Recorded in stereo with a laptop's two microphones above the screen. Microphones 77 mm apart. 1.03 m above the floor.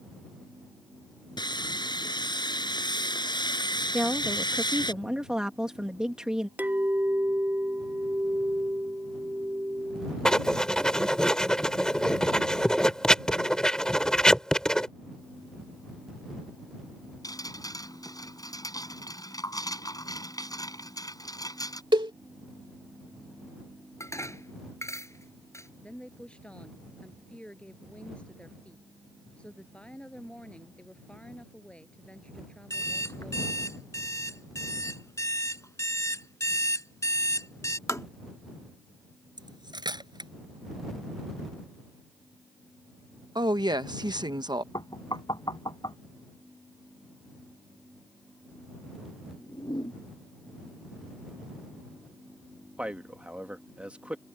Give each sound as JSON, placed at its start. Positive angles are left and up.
{"t": 1.4, "sound": "sawing", "side_deg": 70}
{"t": 3.9, "sound": "a woman speaking", "side_deg": -10}
{"t": 6.6, "sound": "a clink", "side_deg": -25}
{"t": 10.2, "sound": "writing", "side_deg": 10}
{"t": 17.2, "sound": "dripping", "side_deg": 55}
{"t": 21.9, "sound": "a cowbell", "side_deg": -90}
{"t": 24.0, "sound": "dishes clattering", "side_deg": 40}
{"t": 25.8, "sound": "a woman speaking", "side_deg": 15}
{"t": 32.7, "sound": "an alarm clock", "side_deg": 40}
{"t": 37.9, "sound": "tapping", "side_deg": 40}
{"t": 39.4, "sound": "cutlery clinking", "side_deg": -65}
{"t": 43.4, "sound": "a woman speaking", "side_deg": -65}
{"t": 44.7, "sound": "knocking", "side_deg": 70}
{"t": 49.3, "sound": "a whoosh", "side_deg": 85}
{"t": 52.8, "sound": "a man speaking", "side_deg": -15}